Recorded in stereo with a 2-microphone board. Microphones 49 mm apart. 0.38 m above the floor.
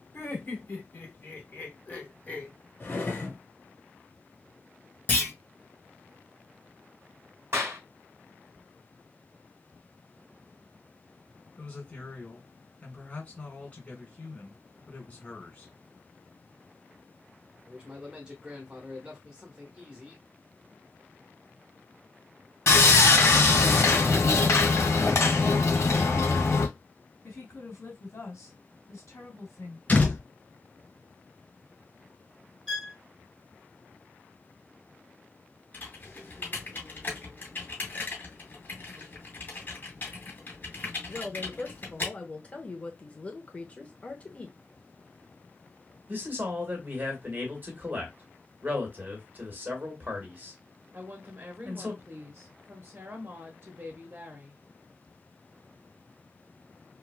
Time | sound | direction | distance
0.1 | laughter | 60° left (ahead or behind) | 2 m
2.8 | a drawer | 45° left (ahead or behind) | 1.3 m
5.1 | a clunk | 35° left (ahead or behind) | 1.8 m
7.5 | a clap | 60° right (ahead or behind) | 1.8 m
11.6 | a woman speaking | 30° left (ahead or behind) | 2 m
17.6 | a man speaking | 20° right (ahead or behind) | 1.2 m
22.7 | sawing | 60° left (ahead or behind) | 1.8 m
27.2 | a woman speaking | 65° left (ahead or behind) | 3 m
29.9 | a door slam | 35° left (ahead or behind) | 1.8 m
32.7 | a violin | 5° left (ahead or behind) | 1.0 m
35.7 | typing on a keyboard | 40° left (ahead or behind) | 2.5 m
41.1 | a woman speaking | 25° left (ahead or behind) | 0.8 m
46.1 | a man speaking | 40° right (ahead or behind) | 1.8 m
50.9 | a woman speaking | 45° right (ahead or behind) | 1.1 m